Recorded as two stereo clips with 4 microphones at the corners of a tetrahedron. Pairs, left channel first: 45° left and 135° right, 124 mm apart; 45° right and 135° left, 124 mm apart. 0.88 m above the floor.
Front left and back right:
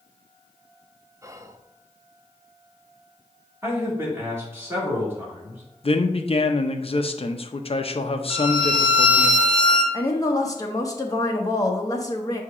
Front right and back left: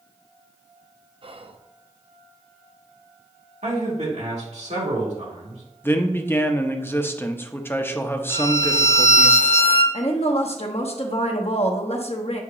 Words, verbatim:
I have been asked several times. Then began an existence which I shall have some difficulty in. And in the lustre most divine of all, the lesser Rick,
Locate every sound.
1.2 s whispering: 160° left, 0.6 m
3.6 s a man speaking: 155° left, 2.5 m
5.8 s a man speaking: 20° left, 0.7 m
8.3 s a violin: 80° left, 1.0 m
9.9 s a woman speaking: 15° right, 0.8 m